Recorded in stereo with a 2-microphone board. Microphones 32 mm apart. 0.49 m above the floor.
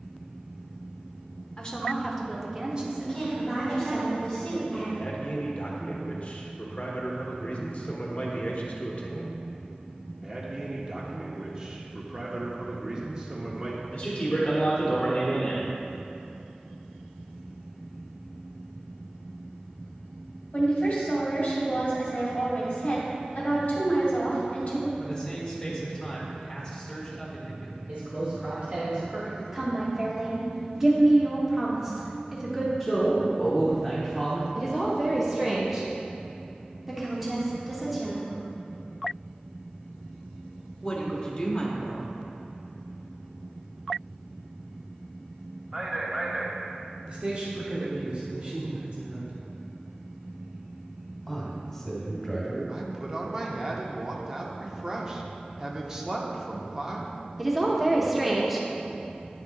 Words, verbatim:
I shall not have to build again, she said. Okay, 好吧，这 Thanks, 两个 Dad. 不幸，哎。That handy document which, for private or public reasons, someone might be anxious to obtain? That handy document which, for private or public reasons, someone might... Mister Tiber coming out the door and leading him in. When we first saw her, she was, as I have already said, about two miles off, and two... For the same space of time, the cast surged up into him. His close-cropped head was perfect. Come, my fairling. Give me your promise. It's a good... So, what will the thanked father? It is all very strange. The Countess de Cetienne. What are you going to do, my lord? Mayday, mayday. The state should prohibit the use of machine guns in hunting. I, said Hoopdriver. I put on my hat and walked out refreshed, having slept from five... It is all very strange.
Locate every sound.
1.6 s a woman speaking: 30° left (ahead or behind), 1.0 m; by 4.0 s 65° right (ahead or behind), 1.4 m
3.0 s a woman speaking: 10° left (ahead or behind), 1.9 m
4.9 s a man speaking: 50° left (ahead or behind), 1.0 m
10.2 s a man speaking: 20° right (ahead or behind), 0.7 m
13.9 s a man speaking: 45° left (ahead or behind), 1.4 m
20.5 s a woman speaking: 50° left (ahead or behind), 2 m
25.0 s a man speaking: 25° left (ahead or behind), 1.8 m
27.9 s a man speaking: 40° right (ahead or behind), 1.1 m
29.5 s a woman speaking: 5° right (ahead or behind), 0.9 m
32.8 s a man speaking: 5° right (ahead or behind), 0.9 m
34.5 s a woman speaking: 10° right (ahead or behind), 1.9 m
36.9 s a woman speaking: centre (ahead or behind), 1.3 m
40.8 s a woman speaking: 25° left (ahead or behind), 1.0 m
45.7 s a man speaking: 20° right (ahead or behind), 0.8 m
47.1 s a man speaking: 40° right (ahead or behind), 1.0 m
51.3 s a man speaking: 15° left (ahead or behind), 1.5 m
52.7 s a man speaking: 20° right (ahead or behind), 0.7 m
57.4 s a woman speaking: 5° right (ahead or behind), 0.8 m